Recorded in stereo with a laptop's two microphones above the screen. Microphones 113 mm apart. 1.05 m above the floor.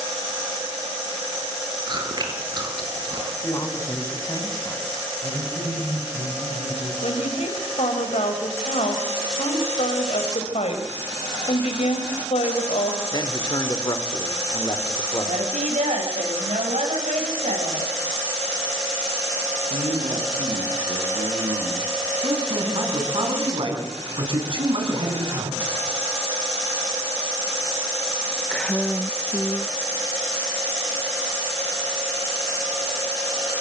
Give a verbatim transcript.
You also say it's satisfied. When he heaped powder about his house, Tom started up the pipe and began to play with all. Then he turned abruptly and left the club. As he does, there's no other way to tell it. First your pipe was probably right, but you're too much ahead of the house. Currency.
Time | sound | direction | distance
1.9 | chewing | 40° right (ahead or behind) | 8 m
3.4 | a man speaking | 30° left (ahead or behind) | 7 m
5.2 | a man speaking | 55° right (ahead or behind) | 5 m
7.0 | a woman speaking | 65° left (ahead or behind) | 4.5 m
13.1 | a man speaking | 40° left (ahead or behind) | 3 m
15.3 | a woman speaking | 80° right | 8.5 m
19.6 | a man speaking | 80° right | 8.5 m
22.2 | a man speaking | 50° right (ahead or behind) | 7.5 m
28.5 | a woman speaking | 10° left (ahead or behind) | 0.6 m